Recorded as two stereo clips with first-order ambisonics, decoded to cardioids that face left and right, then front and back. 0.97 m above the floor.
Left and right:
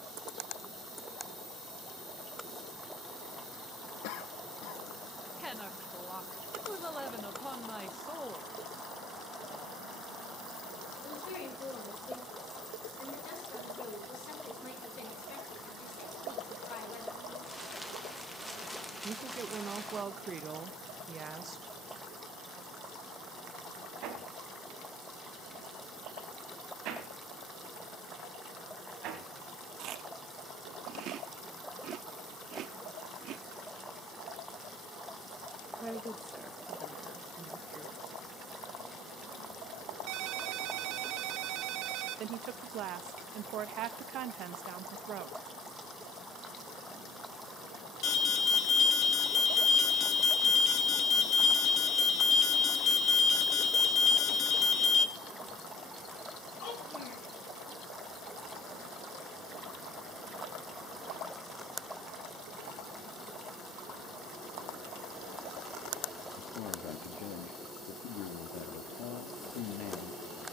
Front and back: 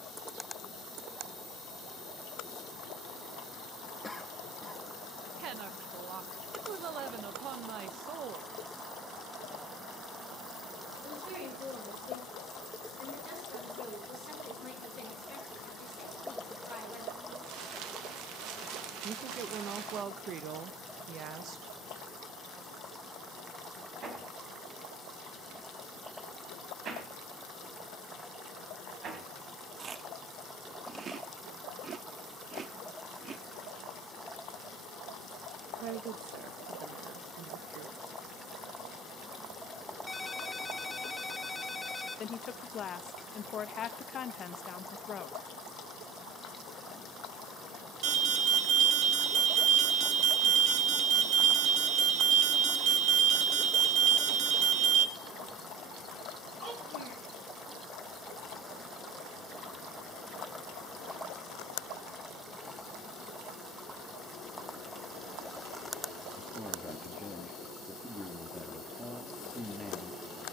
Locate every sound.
4.0 s a cough: 85° left, 1.3 m
5.4 s a woman speaking: 175° left, 0.7 m
11.0 s a woman speaking: 110° left, 8.5 m
17.4 s crumpling: straight behind, 1.1 m
19.0 s a woman speaking: 150° right, 0.8 m
24.0 s hammering: 125° right, 3.5 m
29.8 s chewing: 125° right, 0.6 m
35.8 s a woman speaking: 170° right, 1.0 m
40.1 s a ringtone: 85° right, 0.6 m
42.2 s a woman speaking: 60° right, 0.7 m
48.0 s an alarm: 145° left, 1.6 m
56.6 s a child speaking: 120° left, 9.5 m
66.4 s a man speaking: 95° left, 1.6 m